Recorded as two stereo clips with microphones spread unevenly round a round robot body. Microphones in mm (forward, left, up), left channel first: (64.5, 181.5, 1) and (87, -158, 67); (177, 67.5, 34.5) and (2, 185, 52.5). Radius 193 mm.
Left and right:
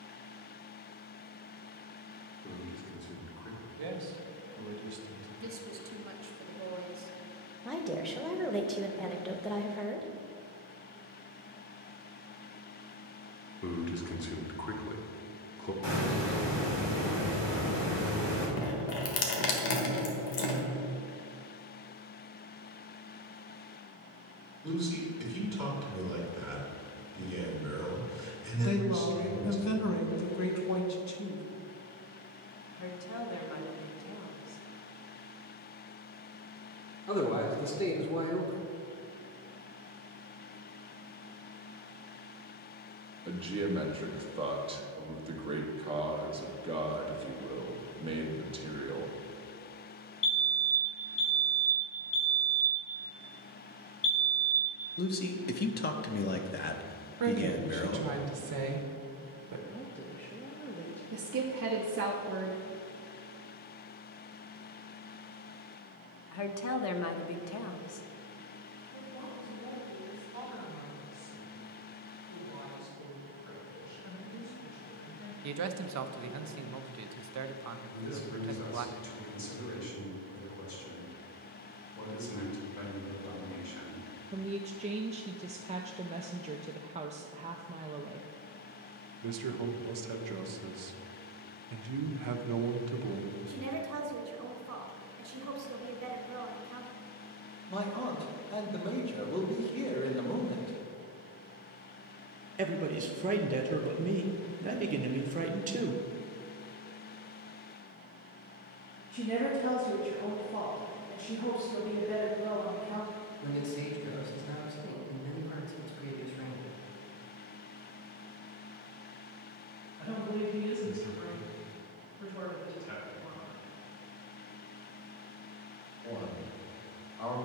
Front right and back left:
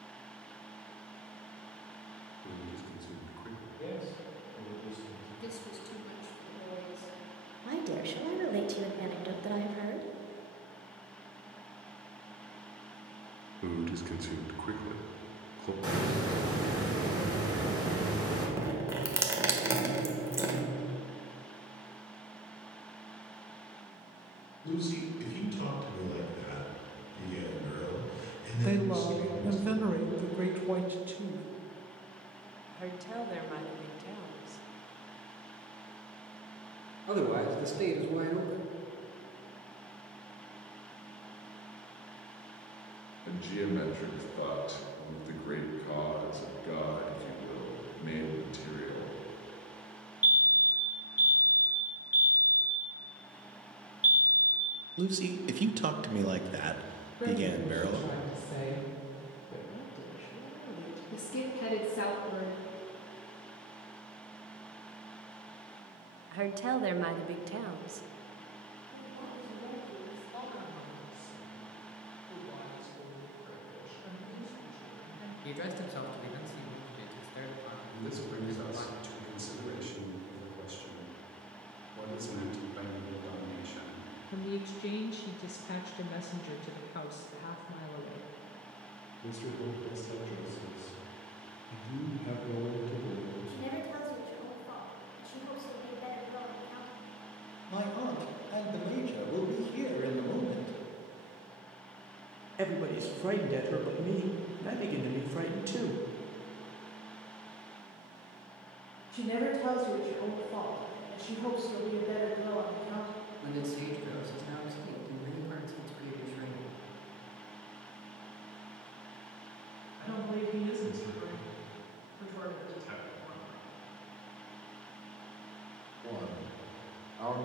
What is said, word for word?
Well, it is considered equipment. Yes. This was too much for the boys. My dear, shall I relate to you an anecdote that I have heard? Food is consumed quickly. Close. Lucy, if you talk to me like that, began Beryl, and then they love and venerate the great white tooth. Hard tell there might be towns. Otherwise, the state is wide open. A geometric thought with the great cause of God, if you will, made material. Lucy, if you talk to me like that, right, began Beryl. What trying to say? But what did she want? The skiff headed southward. I heard tell there might have been towns. He addressed himself to the unseen multitudes and stared upon them. This brings us to consideration of the question, what is meant by noble domination? From the exchange, he dispatched a messenger to the house a half mile away. Mister Holt must have justice, and you have no one to hold. She never tells you it's your own fault, and she hopes you'll be a better girl on account of it. My aunt and the Major will be here in a moment. Everybody's frightened at her but me, and I'm beginning to be frightened too. She never tells you it's your own fault, and she hopes you'll be a better girl on account of it. When its sage grows, is now extinct in many parts of its previous reign. I don't believe he is Mister Brain, retorted the detective.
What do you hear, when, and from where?
2.4 s a man speaking: 20° left, 1.9 m; by 3.7 s 55° left, 2 m
3.8 s a man speaking: 80° right, 1.3 m
5.4 s a woman speaking: 30° right, 1.3 m
7.7 s a woman speaking: 175° left, 0.6 m
13.6 s a man speaking: 120° left, 1.0 m
15.8 s a hiss: 75° left, 3 m
18.6 s dripping: 70° left, 1.4 m
24.6 s a man speaking: straight ahead, 3 m
28.6 s a woman speaking: 65° left, 1.5 m
32.7 s a woman speaking: 55° left, 1.3 m
37.1 s a man speaking: 125° left, 1.0 m
43.2 s a man speaking: 10° right, 1.4 m
50.2 s a fire alarm: 60° left, 3 m
55.0 s a man speaking: 110° left, 0.6 m
57.2 s a woman speaking: 80° right, 1.0 m
59.7 s a woman speaking: 15° left, 1.2 m
61.1 s a woman speaking: 30° right, 1.1 m
66.3 s a woman speaking: 130° left, 0.6 m
68.9 s a woman speaking: 80° left, 2.5 m
70.3 s a woman speaking: 70° left, 2.5 m
75.4 s a man speaking: 40° right, 0.7 m
77.9 s a man speaking: 80° left, 3 m
84.3 s a woman speaking: 10° right, 0.5 m
89.2 s a man speaking: 75° right, 0.8 m
93.5 s a woman speaking: 40° right, 1.5 m
97.7 s a man speaking: 20° left, 1.3 m
102.6 s a man speaking: 145° right, 0.7 m
109.1 s a woman speaking: 35° left, 1.8 m
113.4 s a man speaking: 130° left, 1.6 m
120.0 s a woman speaking: 115° left, 3 m
126.0 s a man speaking: 75° left, 2 m